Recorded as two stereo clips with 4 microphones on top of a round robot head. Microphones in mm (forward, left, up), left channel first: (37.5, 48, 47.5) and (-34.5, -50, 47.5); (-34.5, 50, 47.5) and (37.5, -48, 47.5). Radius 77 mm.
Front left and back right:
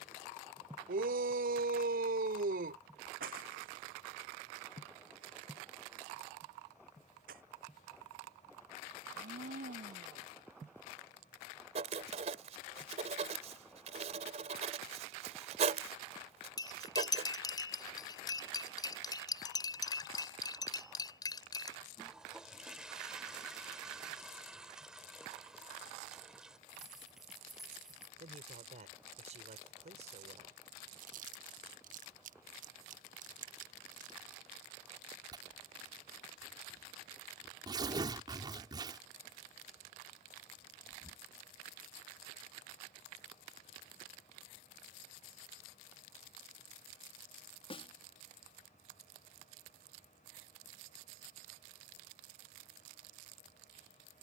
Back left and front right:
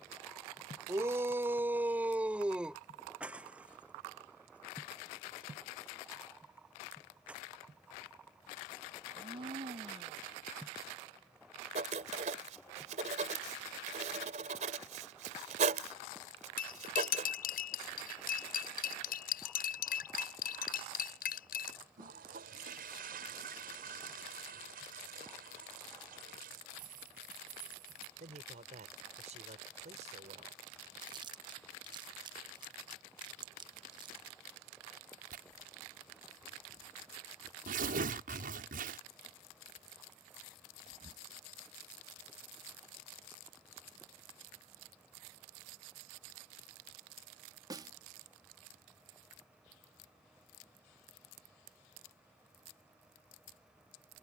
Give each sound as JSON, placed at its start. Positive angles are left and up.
{"t": 0.9, "sound": "a shout", "azimuth_deg": -125}
{"t": 3.2, "sound": "breaking glass", "azimuth_deg": -135}
{"t": 9.0, "sound": "a blender", "azimuth_deg": -105}
{"t": 11.8, "sound": "writing", "azimuth_deg": -90}
{"t": 16.6, "sound": "cutlery clinking", "azimuth_deg": 115}
{"t": 22.0, "sound": "a toilet flushing", "azimuth_deg": -40}
{"t": 26.7, "sound": "keys jangling", "azimuth_deg": -40}
{"t": 28.2, "sound": "a man speaking", "azimuth_deg": -90}
{"t": 31.0, "sound": "chewing", "azimuth_deg": -110}
{"t": 35.3, "sound": "tearing paper", "azimuth_deg": -70}
{"t": 40.9, "sound": "whispering", "azimuth_deg": -20}
{"t": 47.7, "sound": "a snare drum", "azimuth_deg": 5}